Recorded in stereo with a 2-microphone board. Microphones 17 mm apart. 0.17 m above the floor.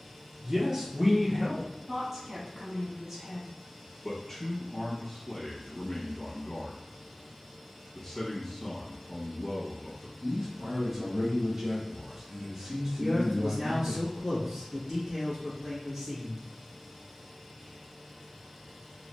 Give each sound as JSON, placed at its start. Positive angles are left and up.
{"t": 0.4, "sound": "a man speaking", "side_deg": -25, "distance_m": 1.1}
{"t": 1.9, "sound": "a woman speaking", "side_deg": -25, "distance_m": 1.0}
{"t": 4.0, "sound": "a man speaking", "side_deg": 25, "distance_m": 1.2}
{"t": 10.2, "sound": "a man speaking", "side_deg": -25, "distance_m": 1.9}
{"t": 13.0, "sound": "a man speaking", "side_deg": -35, "distance_m": 1.8}